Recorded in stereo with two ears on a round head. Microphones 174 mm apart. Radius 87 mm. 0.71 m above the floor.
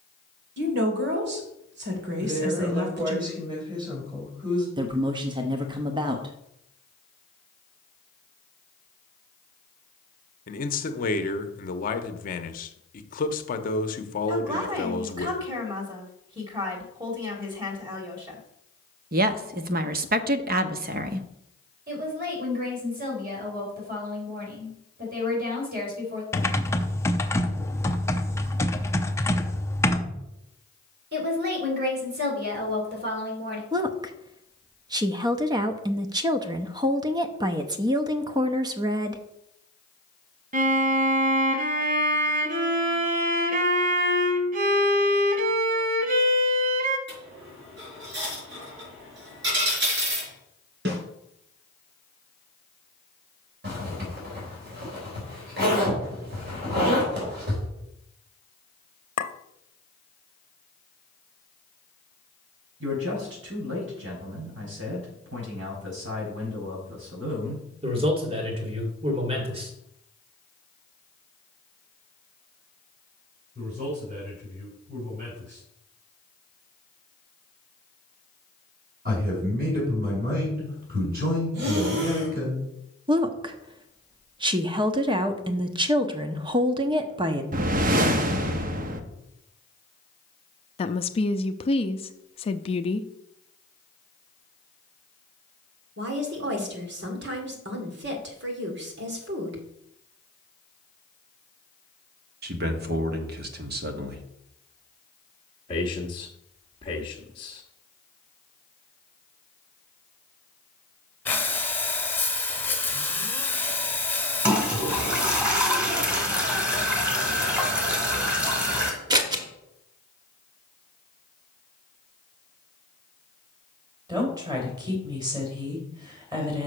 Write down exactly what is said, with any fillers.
You know girls? Said Grace there, as they left the church. He met his uncle, whose... Their promotions had never come about. An instant later, and the light had vanished, eclipsed by those who followed in the fellow's wake. Come, Karamazov, he cried, holding out his hand to Alyosha. Yes, it's my respected adversary. It was late when Grace and Sylvia awoke the following morning, but they were downstairs before... It was late when Grace and Sylvia awoke the following morning. Look! She held it out, and the children, holding it by its yielding corners, read... You're just too late, gentlemen, I said, pointing out the side window of the saloon. The results of that interview were momentous. The results of that interview were momentous. I have made up my mind to join the American... Look, she held it out, and the children holding it by it. That must be as you please, said Beauty. Why is the oyster sometimes unfit for use as food? She bent forward and kissed him suddenly. Patience, patience. Don't try to keep me, said he, evidently.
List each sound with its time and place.
0.6 s a woman speaking: 60° right (ahead or behind), 2.5 m
2.2 s a woman speaking: 20° right (ahead or behind), 3.5 m
4.8 s a man speaking: 25° right (ahead or behind), 0.8 m
10.5 s a man speaking: 45° left (ahead or behind), 0.9 m
14.3 s a woman speaking: 25° right (ahead or behind), 2 m
19.1 s a woman speaking: 50° right (ahead or behind), 0.7 m
21.9 s a woman speaking: 50° right (ahead or behind), 3.5 m
26.3 s typing on a keyboard: 15° left (ahead or behind), 0.7 m
31.1 s a woman speaking: 55° right (ahead or behind), 3 m
33.7 s a woman speaking: 20° right (ahead or behind), 0.7 m
40.5 s a violin: 45° right (ahead or behind), 0.9 m
47.1 s a dropped coin: 65° right (ahead or behind), 5.5 m
50.9 s a snare drum: 65° right (ahead or behind), 2.5 m
53.6 s a zipper: 55° right (ahead or behind), 3.5 m
59.2 s a clink: 45° left (ahead or behind), 0.7 m
62.8 s a man speaking: 70° right (ahead or behind), 5 m
67.8 s a man speaking: 30° right (ahead or behind), 2.0 m
73.5 s a man speaking: 40° right (ahead or behind), 4.5 m
79.0 s a man speaking: 50° right (ahead or behind), 5 m
81.5 s breathing: 60° right (ahead or behind), 3 m
83.1 s a woman speaking: 25° right (ahead or behind), 0.9 m
87.5 s a whoosh: 45° right (ahead or behind), 0.7 m
90.8 s a woman speaking: 30° left (ahead or behind), 0.5 m
96.0 s a woman speaking: 60° right (ahead or behind), 2 m
102.4 s a man speaking: 55° right (ahead or behind), 1.2 m
105.7 s a man speaking: 30° left (ahead or behind), 1.2 m
111.2 s breathing: 10° left (ahead or behind), 1.0 m
114.5 s a toilet flushing: 5° right (ahead or behind), 1.8 m
119.1 s scissors: 20° right (ahead or behind), 1.1 m
124.1 s a woman speaking: 20° right (ahead or behind), 2.5 m